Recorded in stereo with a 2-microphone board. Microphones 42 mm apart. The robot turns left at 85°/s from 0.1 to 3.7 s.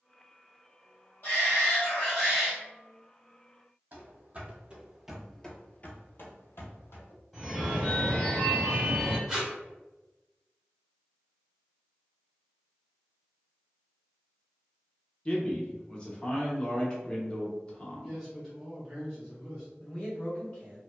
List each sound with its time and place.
1.2 s a shout: 95° left, 1.3 m; by 2.6 s 15° right, 1.3 m
3.9 s running footsteps: 40° right (ahead or behind), 1.0 m; by 7.1 s 65° left (ahead or behind), 1.1 m
7.3 s a phone ringing: 5° left (ahead or behind), 0.9 m
9.3 s tape being pulled: 15° right (ahead or behind), 0.8 m
15.2 s a man speaking: 20° left (ahead or behind), 0.7 m
18.0 s a man speaking: 5° left (ahead or behind), 0.9 m
19.8 s a man speaking: 25° left (ahead or behind), 0.8 m